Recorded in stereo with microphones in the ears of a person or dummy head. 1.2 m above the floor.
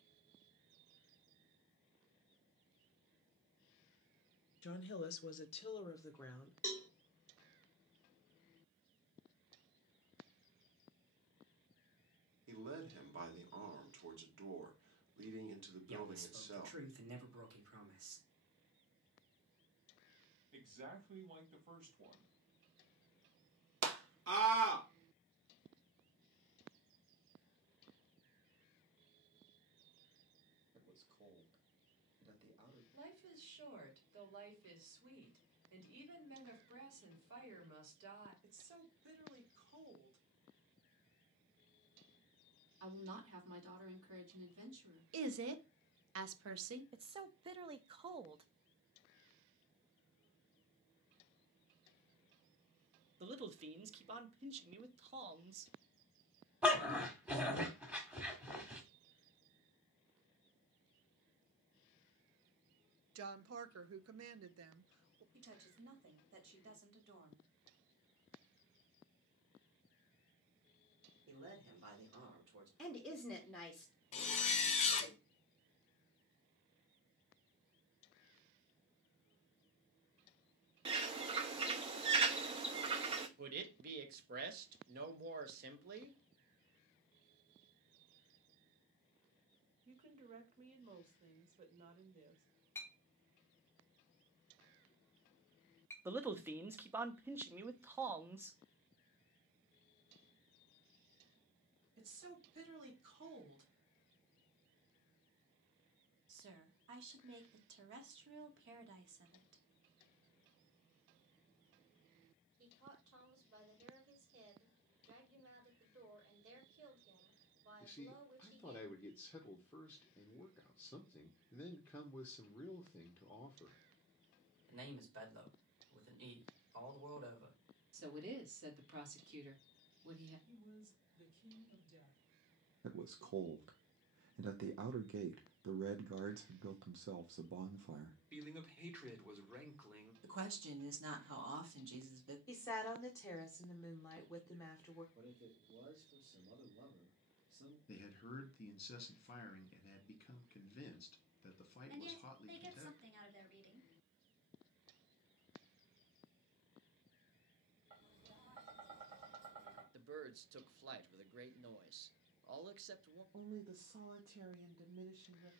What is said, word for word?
John Hillis was a tiller of the ground. He led him by the arm towards a door leading into the building itself. He spoke the truth and never broke a promise. Exactly like the first one. Ah! It was cold, but the outer... Life is short, though life is sweet, and even men of brass and fire must die. It's so bitterly cold. I will not have my daughter encourage an adventurer. Is it? Asked Percy. It's so bitterly cold. The little fiends keep on pinching me with tongs. John Parker, who commanded them. He touches nothing that she doesn't adorn. He led him by the arm towards... And isn't it nice? Would it be expressed no more simply? You can direct me in most things, but not in this. The little fiends keep on pinching me with tongs. It's so bitterly cold. Sir, I should make a terrestrial paradise of it. He caught Thomas by the hair of his head, dragged him out at the door, and there killed him by a blow which he... I thought I would get settled first and work out something, and then come with some real thing to offer. The name is Bedloe, with an E, all the world over. So it is, said the prosecutor. Would he have... He was the king of death. It was cold, and at the outer gate, the Red Guards had built themselves a bonfire. Feeling of hatred was rankling. The question is not how often Jesus visited. He sat on the terrace in the moonlight with them after work. But if it was for some other lover, some... They had heard the incessant firing and had become convinced that the fight and was yet hotly contested. They get something out of their reading. The birds took flight with a great noise. All except one. Only the solitary and diminishing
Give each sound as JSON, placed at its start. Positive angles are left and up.
{"t": 4.6, "sound": "a woman speaking", "side_deg": 60, "distance_m": 0.6}
{"t": 6.6, "sound": "a cowbell", "side_deg": 10, "distance_m": 0.9}
{"t": 12.5, "sound": "a man speaking", "side_deg": -65, "distance_m": 1.4}
{"t": 15.9, "sound": "a man speaking", "side_deg": -80, "distance_m": 1.8}
{"t": 20.5, "sound": "a man speaking", "side_deg": -45, "distance_m": 1.5}
{"t": 23.8, "sound": "a scream", "side_deg": -70, "distance_m": 1.7}
{"t": 30.7, "sound": "a man speaking", "side_deg": -30, "distance_m": 1.5}
{"t": 32.9, "sound": "a woman speaking", "side_deg": -65, "distance_m": 3.0}
{"t": 38.4, "sound": "a woman speaking", "side_deg": -65, "distance_m": 1.5}
{"t": 42.8, "sound": "a woman speaking", "side_deg": -75, "distance_m": 2.5}
{"t": 45.1, "sound": "a woman speaking", "side_deg": -75, "distance_m": 0.8}
{"t": 46.9, "sound": "a woman speaking", "side_deg": -30, "distance_m": 0.5}
{"t": 53.2, "sound": "a man speaking", "side_deg": -30, "distance_m": 0.6}
{"t": 56.6, "sound": "a dog barking", "side_deg": -10, "distance_m": 1.2}
{"t": 63.1, "sound": "a woman speaking", "side_deg": -75, "distance_m": 0.6}
{"t": 65.3, "sound": "a woman speaking", "side_deg": -60, "distance_m": 1.7}
{"t": 71.3, "sound": "a man speaking", "side_deg": -60, "distance_m": 2.0}
{"t": 72.8, "sound": "a woman speaking", "side_deg": 5, "distance_m": 0.9}
{"t": 74.1, "sound": "a zipper", "side_deg": 35, "distance_m": 0.6}
{"t": 80.8, "sound": "a bird", "side_deg": -35, "distance_m": 0.6}
{"t": 83.4, "sound": "a man speaking", "side_deg": -50, "distance_m": 1.0}
{"t": 89.8, "sound": "a woman speaking", "side_deg": -40, "distance_m": 1.1}
{"t": 92.8, "sound": "a clink", "side_deg": 15, "distance_m": 1.1}
{"t": 96.0, "sound": "a man speaking", "side_deg": -15, "distance_m": 0.6}
{"t": 102.0, "sound": "a woman speaking", "side_deg": -60, "distance_m": 3.0}
{"t": 106.3, "sound": "a woman speaking", "side_deg": -65, "distance_m": 1.2}
{"t": 112.6, "sound": "a woman speaking", "side_deg": -75, "distance_m": 2.5}
{"t": 117.8, "sound": "a man speaking", "side_deg": 10, "distance_m": 0.7}
{"t": 124.7, "sound": "a man speaking", "side_deg": -70, "distance_m": 2.5}
{"t": 127.9, "sound": "a woman speaking", "side_deg": -75, "distance_m": 2.0}
{"t": 130.5, "sound": "a woman speaking", "side_deg": -80, "distance_m": 3.0}
{"t": 132.8, "sound": "a man speaking", "side_deg": -70, "distance_m": 0.5}
{"t": 138.3, "sound": "a man speaking", "side_deg": -10, "distance_m": 1.2}
{"t": 140.2, "sound": "a woman speaking", "side_deg": -70, "distance_m": 1.4}
{"t": 142.5, "sound": "a woman speaking", "side_deg": 20, "distance_m": 1.0}
{"t": 145.2, "sound": "a man speaking", "side_deg": -45, "distance_m": 1.4}
{"t": 147.9, "sound": "a man speaking", "side_deg": 35, "distance_m": 1.1}
{"t": 151.9, "sound": "a woman speaking", "side_deg": -55, "distance_m": 2.5}
{"t": 157.9, "sound": "tapping", "side_deg": -40, "distance_m": 1.7}
{"t": 159.9, "sound": "a man speaking", "side_deg": -65, "distance_m": 0.6}
{"t": 163.3, "sound": "a woman speaking", "side_deg": -50, "distance_m": 0.8}